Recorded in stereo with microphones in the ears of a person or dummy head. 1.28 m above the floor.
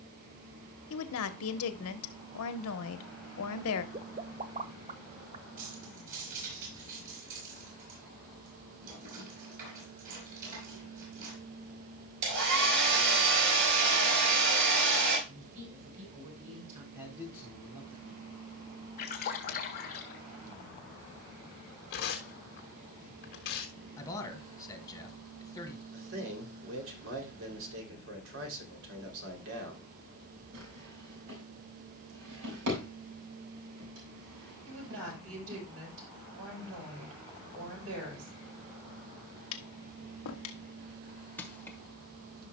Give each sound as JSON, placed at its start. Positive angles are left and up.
{"t": 0.9, "sound": "a woman speaking", "side_deg": 75, "distance_m": 1.1}
{"t": 3.9, "sound": "a pop", "side_deg": -30, "distance_m": 0.5}
{"t": 5.6, "sound": "keys jangling", "side_deg": -50, "distance_m": 6.5}
{"t": 12.2, "sound": "a hair dryer", "side_deg": -70, "distance_m": 5.0}
{"t": 15.3, "sound": "a man speaking", "side_deg": -40, "distance_m": 5.0}
{"t": 16.9, "sound": "a man speaking", "side_deg": -10, "distance_m": 4.0}
{"t": 19.0, "sound": "a splash", "side_deg": 45, "distance_m": 1.5}
{"t": 21.9, "sound": "tearing paper", "side_deg": 50, "distance_m": 1.6}
{"t": 24.0, "sound": "a man speaking", "side_deg": 10, "distance_m": 1.4}
{"t": 25.9, "sound": "a man speaking", "side_deg": -80, "distance_m": 3.0}
{"t": 30.5, "sound": "a drawer", "side_deg": -80, "distance_m": 5.5}
{"t": 34.6, "sound": "a woman speaking", "side_deg": -75, "distance_m": 7.5}
{"t": 39.5, "sound": "tapping", "side_deg": 70, "distance_m": 1.0}
{"t": 41.4, "sound": "crushing", "side_deg": 10, "distance_m": 1.2}